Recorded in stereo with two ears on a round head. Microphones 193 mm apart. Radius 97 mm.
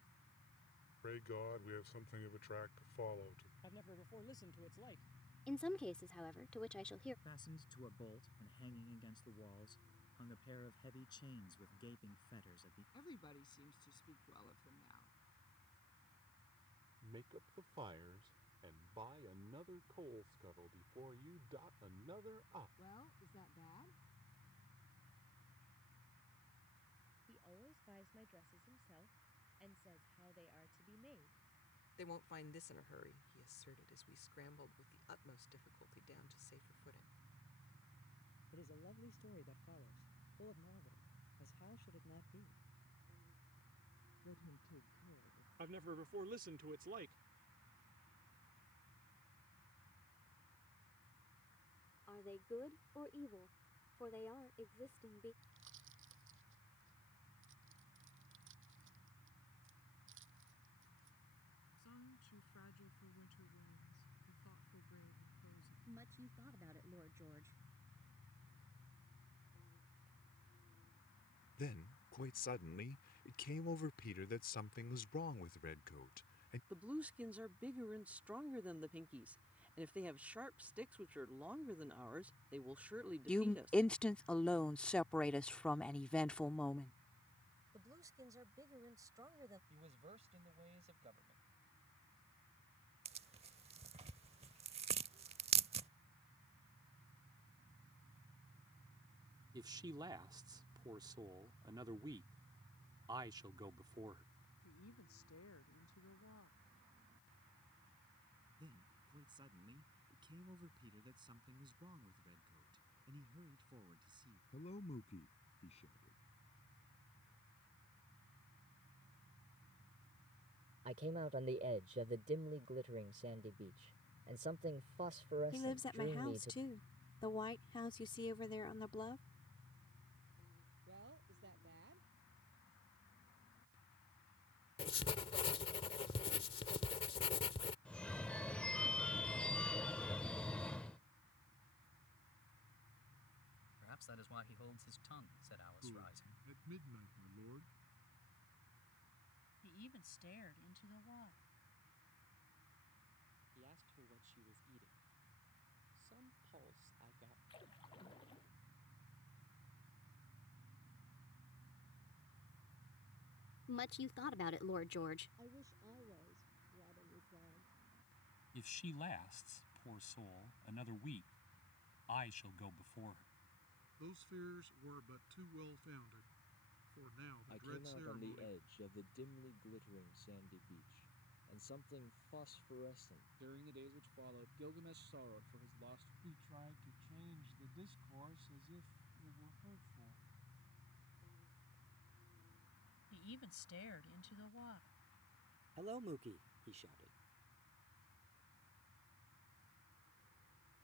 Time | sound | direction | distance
1.0 | a man speaking | 45° left (ahead or behind) | ?
3.6 | a man speaking | 20° left (ahead or behind) | ?
5.5 | a woman speaking | 5° left (ahead or behind) | ?
7.2 | a man speaking | 20° left (ahead or behind) | ?
12.9 | a woman speaking | 20° left (ahead or behind) | ?
17.0 | a man speaking | 25° right (ahead or behind) | ?
22.8 | a woman speaking | 25° left (ahead or behind) | ?
27.3 | a woman speaking | 5° right (ahead or behind) | ?
32.0 | a woman speaking | 50° left (ahead or behind) | ?
38.5 | a man speaking | 45° left (ahead or behind) | ?
44.2 | a woman speaking | 75° left (ahead or behind) | ?
45.6 | a man speaking | 40° right (ahead or behind) | ?
52.1 | a woman speaking | 10° left (ahead or behind) | ?
55.4 | a pop | 60° right (ahead or behind) | ?
61.8 | a woman speaking | 80° left | ?
65.9 | a woman speaking | 15° right (ahead or behind) | ?
71.6 | a man speaking | 40° left (ahead or behind) | ?
76.7 | a woman speaking | 5° right (ahead or behind) | ?
83.3 | a woman speaking | 5° left (ahead or behind) | ?
87.7 | a woman speaking | 15° right (ahead or behind) | ?
89.7 | a man speaking | 30° right (ahead or behind) | ?
93.0 | tearing paper | 30° right (ahead or behind) | ?
99.5 | a man speaking | 20° right (ahead or behind) | ?
104.6 | a woman speaking | 75° left (ahead or behind) | ?
108.6 | a man speaking | 20° right (ahead or behind) | ?
114.5 | a man speaking | 30° left (ahead or behind) | ?
120.8 | a man speaking | 35° right (ahead or behind) | ?
125.5 | a woman speaking | 20° left (ahead or behind) | ?
130.9 | a woman speaking | 55° right (ahead or behind) | ?
134.8 | writing | 25° left (ahead or behind) | ?
137.8 | a phone ringing | 5° left (ahead or behind) | ?
143.8 | a man speaking | 65° left (ahead or behind) | ?
145.8 | a man speaking | 75° right (ahead or behind) | ?
149.6 | a woman speaking | 45° left (ahead or behind) | ?
153.6 | a man speaking | 35° right (ahead or behind) | ?
157.5 | a splash | 25° left (ahead or behind) | ?
163.7 | a woman speaking | 50° left (ahead or behind) | ?
165.4 | a woman speaking | 15° right (ahead or behind) | ?
168.5 | a man speaking | 35° left (ahead or behind) | ?
174.0 | a man speaking | 60° right (ahead or behind) | ?
177.5 | a man speaking | 45° left (ahead or behind) | ?
183.4 | a man speaking | 50° right (ahead or behind) | ?
186.2 | a man speaking | 25° right (ahead or behind) | ?
193.1 | a woman speaking | 70° left (ahead or behind) | ?
195.8 | a man speaking | 30° right (ahead or behind) | ?